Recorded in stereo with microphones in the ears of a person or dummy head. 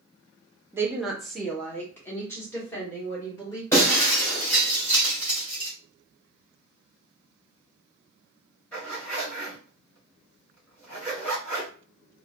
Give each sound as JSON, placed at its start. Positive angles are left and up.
{"t": 0.7, "sound": "a woman speaking", "side_deg": -10, "distance_m": 0.6}
{"t": 3.7, "sound": "breaking glass", "side_deg": 15, "distance_m": 1.5}
{"t": 8.7, "sound": "a zipper", "side_deg": 5, "distance_m": 1.9}